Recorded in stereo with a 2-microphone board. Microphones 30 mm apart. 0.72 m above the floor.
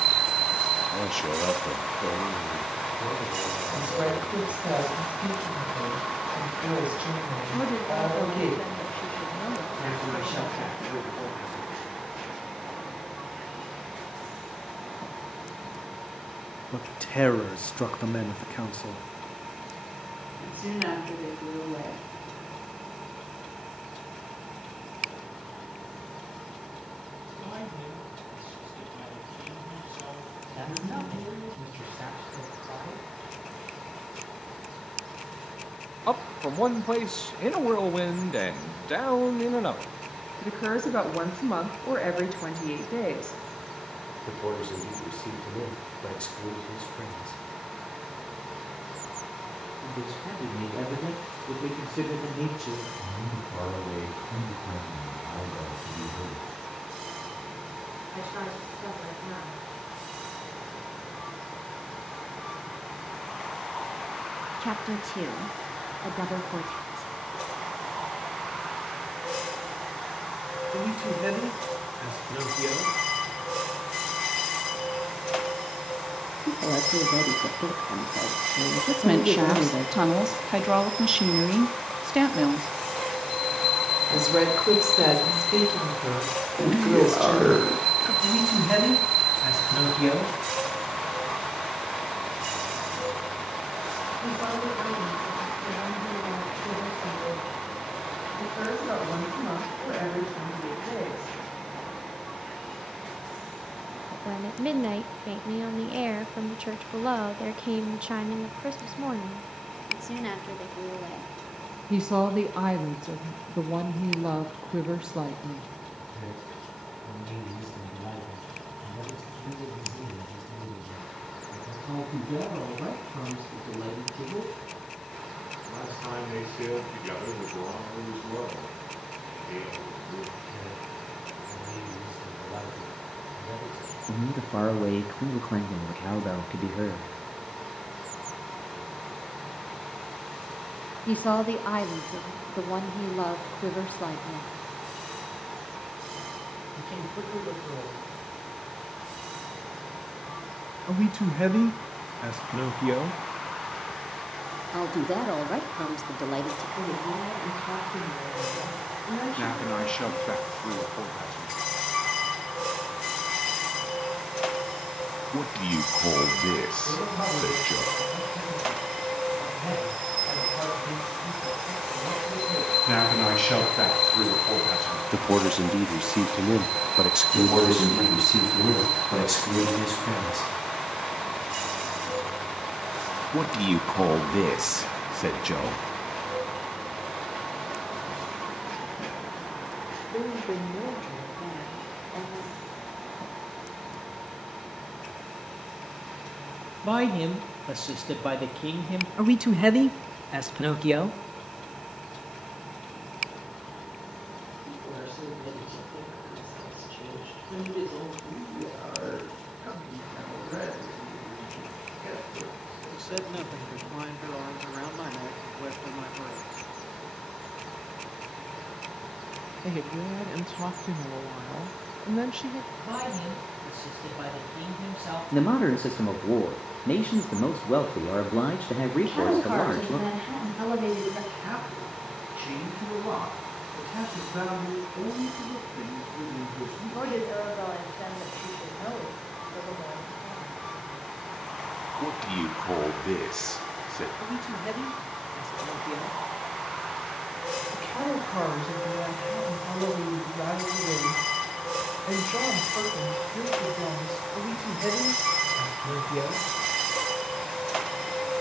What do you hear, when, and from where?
0.9 s a man speaking: 30° right (ahead or behind), 0.8 m; by 4.7 s 75° left (ahead or behind), 3 m
3.7 s a woman speaking: 50° right (ahead or behind), 3.5 m
7.5 s a woman speaking: 45° left (ahead or behind), 1.3 m
9.8 s a man speaking: 25° right (ahead or behind), 5 m
16.7 s a man speaking: 45° left (ahead or behind), 0.8 m
20.4 s a woman speaking: 65° right (ahead or behind), 5.5 m
27.4 s a man speaking: 85° right, 7 m
30.6 s a man speaking: 75° right (ahead or behind), 4 m
36.1 s a man speaking: 20° left (ahead or behind), 0.5 m
40.4 s a woman speaking: 30° left (ahead or behind), 1.4 m
44.2 s a man speaking: 40° left (ahead or behind), 2.0 m
49.8 s a man speaking: 5° right (ahead or behind), 2 m
53.0 s a man speaking: 25° left (ahead or behind), 5.5 m
58.1 s a woman speaking: 80° right, 7 m
64.6 s a woman speaking: 10° right (ahead or behind), 0.8 m
70.7 s a man speaking: 55° right (ahead or behind), 2.0 m
76.5 s a woman speaking: 45° left (ahead or behind), 1.1 m
78.9 s a woman speaking: 25° right (ahead or behind), 0.9 m
84.1 s a woman speaking: 20° right (ahead or behind), 3 m
86.6 s a man speaking: 15° right (ahead or behind), 2.5 m
88.2 s a man speaking: 15° right (ahead or behind), 4 m
94.2 s a woman speaking: 70° right (ahead or behind), 3.5 m
98.3 s a woman speaking: 35° right (ahead or behind), 3.5 m
104.2 s a woman speaking: 40° right (ahead or behind), 0.5 m
109.9 s a woman speaking: 5° left (ahead or behind), 1.3 m
111.9 s a woman speaking: 30° right (ahead or behind), 0.8 m
116.0 s a man speaking: 15° left (ahead or behind), 5.5 m
121.8 s a woman speaking: 80° right, 6 m
125.6 s a man speaking: 75° right (ahead or behind), 6.5 m
130.3 s a man speaking: 50° right (ahead or behind), 4.5 m
134.1 s a man speaking: 20° left (ahead or behind), 0.7 m
141.1 s a woman speaking: 65° left (ahead or behind), 1.0 m
146.8 s a man speaking: 10° right (ahead or behind), 3.5 m
150.9 s a man speaking: 30° right (ahead or behind), 0.7 m
154.7 s a woman speaking: 15° left (ahead or behind), 1.0 m
156.8 s a woman speaking: 55° left (ahead or behind), 2 m
159.4 s a man speaking: 25° left (ahead or behind), 1.1 m
165.3 s a man speaking: 35° left (ahead or behind), 0.8 m
166.8 s a man speaking: 5° left (ahead or behind), 3.5 m
172.9 s a man speaking: 10° left (ahead or behind), 4.5 m
175.1 s a man speaking: 30° right (ahead or behind), 1.0 m
177.3 s a man speaking: centre (ahead or behind), 5 m
183.3 s a man speaking: 20° right (ahead or behind), 0.9 m
190.1 s a woman speaking: 5° left (ahead or behind), 1.7 m
196.8 s a man speaking: 25° right (ahead or behind), 1.0 m
199.2 s a man speaking: 30° right (ahead or behind), 0.7 m
204.7 s a woman speaking: 80° right, 7 m
208.2 s a man speaking: 75° right (ahead or behind), 4 m
212.9 s a man speaking: 20° right (ahead or behind), 1.4 m
219.6 s a woman speaking: 25° right (ahead or behind), 0.5 m
222.8 s a man speaking: 80° right, 5 m
225.3 s a man speaking: 65° left (ahead or behind), 1.0 m
229.0 s a woman speaking: 35° right (ahead or behind), 4.5 m
231.3 s a man speaking: 75° right (ahead or behind), 6.5 m
236.9 s a woman speaking: 80° left, 3 m
242.0 s a man speaking: 15° left (ahead or behind), 1.3 m
244.2 s a man speaking: centre (ahead or behind), 1.4 m
247.7 s a woman speaking: 15° left (ahead or behind), 3 m
254.3 s a man speaking: 30° right (ahead or behind), 2 m